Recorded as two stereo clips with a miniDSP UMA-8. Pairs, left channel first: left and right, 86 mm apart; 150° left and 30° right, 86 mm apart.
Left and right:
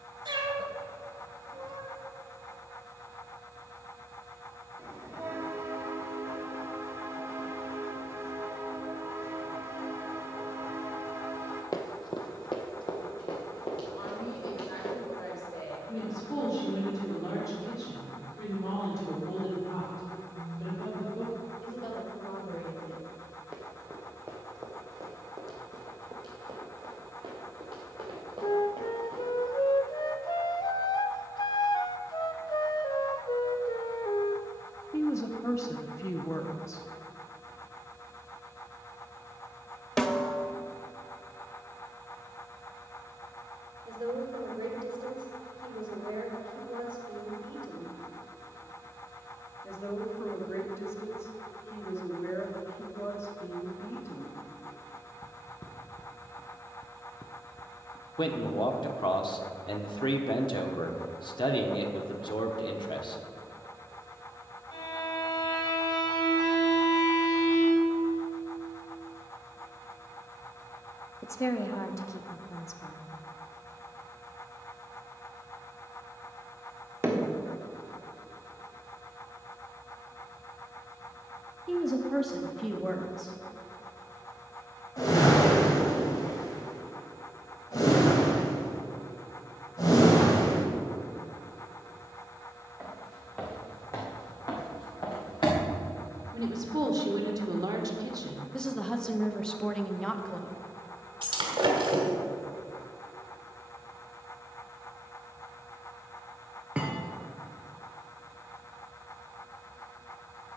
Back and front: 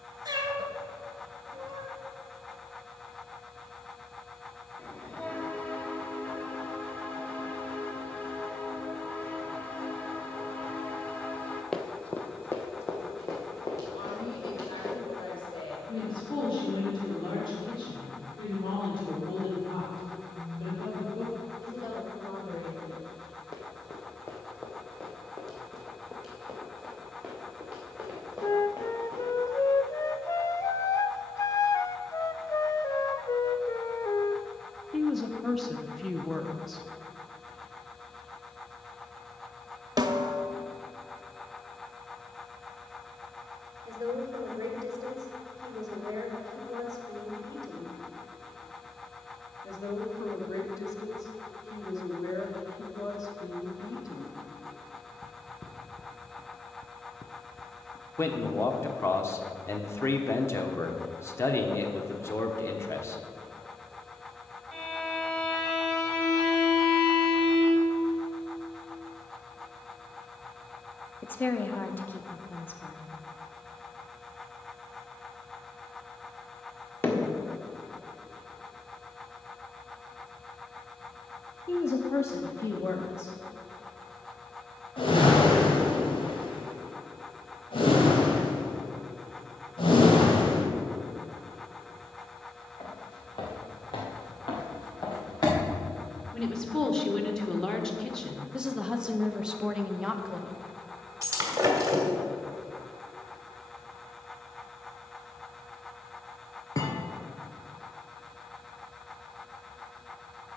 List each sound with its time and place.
0.2 s a cat meowing: 70° right, 1.6 m
4.8 s a bell: 140° right, 1.1 m
11.7 s running footsteps: 70° left, 0.9 m; by 14.9 s 100° left, 3.5 m
13.9 s a woman speaking: 135° left, 2.5 m
15.9 s a woman speaking: 130° left, 2.5 m
20.2 s a phone buzzing: 65° right, 1.7 m
21.6 s a woman speaking: 105° left, 3 m
23.5 s running footsteps: 170° right, 1.6 m; by 29.3 s 100° right, 4 m
28.4 s a flute: 105° left, 0.5 m
34.9 s a woman speaking: 60° left, 0.6 m
40.0 s a snare drum: 5° left, 0.7 m
43.9 s a woman speaking: 70° right, 1.5 m
49.6 s a woman speaking: 130° left, 1.3 m
55.2 s footsteps: 80° left, 1.8 m; by 59.2 s 150° right, 1.9 m
58.2 s a man speaking: 90° left, 1.1 m
64.7 s a violin: 60° left, 3.5 m
71.2 s a woman speaking: 95° left, 0.7 m
77.0 s hammering: 145° right, 1.4 m
81.7 s a woman speaking: straight behind, 0.8 m
85.0 s a whoosh: 135° left, 1.8 m
92.8 s footsteps: 170° right, 2 m; by 95.7 s 110° left, 4 m
96.3 s a woman speaking: 125° right, 1.4 m
98.5 s a woman speaking: 25° left, 0.8 m
101.2 s breaking glass: 85° right, 1.6 m
106.8 s a thud: 165° right, 1.6 m